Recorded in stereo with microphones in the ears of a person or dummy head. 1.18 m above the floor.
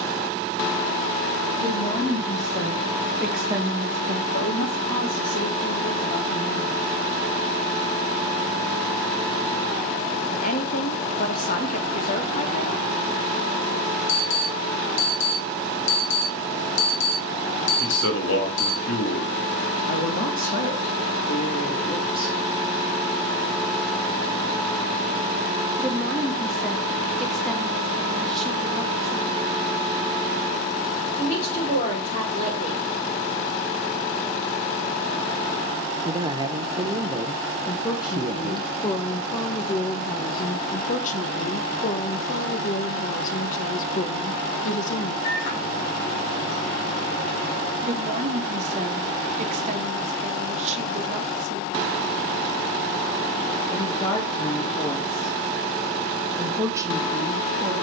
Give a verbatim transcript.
Good morning, Crystal. Fixed ten minutes control must ask safety critical commands. Anything but a sun can preserve hydration? Instead of walking fuel. I will not serve the lips. Good morning, Mister Extend. Shoot the box. Reach the door and tap lightly. Today I haven't created. Unfortunately, four and five year housing. Unfortunately, four and five year housing chose born. It is on. Good morning, Mister Extend and shoot the box. In the dark time force. Unfortunately, four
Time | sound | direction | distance
1.6 | a woman speaking | 35° left (ahead or behind) | 2.0 m
4.3 | a woman speaking | 65° left (ahead or behind) | 3 m
10.3 | a woman speaking | 50° left (ahead or behind) | 0.9 m
14.1 | an alarm | 70° left (ahead or behind) | 2 m
17.8 | a man speaking | 75° left (ahead or behind) | 1.7 m
19.9 | a woman speaking | 50° left (ahead or behind) | 1.6 m
25.8 | a woman speaking | centre (ahead or behind) | 2.5 m
31.2 | a woman speaking | 45° left (ahead or behind) | 4.5 m
36.0 | a man speaking | 20° right (ahead or behind) | 0.7 m
37.7 | a woman speaking | 25° left (ahead or behind) | 1.1 m
40.7 | a woman speaking | 45° left (ahead or behind) | 0.9 m
45.2 | a microwave | 60° left (ahead or behind) | 3 m
47.8 | a woman speaking | 40° right (ahead or behind) | 1.2 m
53.7 | a woman speaking | 25° left (ahead or behind) | 1.1 m
56.4 | a woman speaking | 15° right (ahead or behind) | 1.7 m